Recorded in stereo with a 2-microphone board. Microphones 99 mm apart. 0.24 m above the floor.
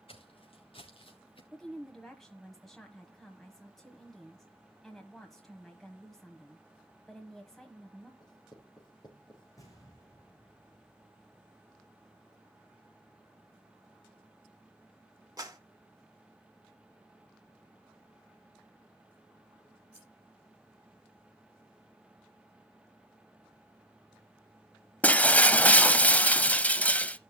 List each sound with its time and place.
0.1 s footsteps: 70° left (ahead or behind), 4 m; by 1.4 s 65° left (ahead or behind), 2 m
1.5 s a woman speaking: centre (ahead or behind), 1.4 m
8.2 s writing: 45° left (ahead or behind), 3.5 m
9.6 s an explosion: 35° left (ahead or behind), 3.5 m
15.4 s a clap: 35° right (ahead or behind), 1.7 m
19.9 s scissors: 15° right (ahead or behind), 10 m
25.0 s breaking glass: 15° left (ahead or behind), 0.6 m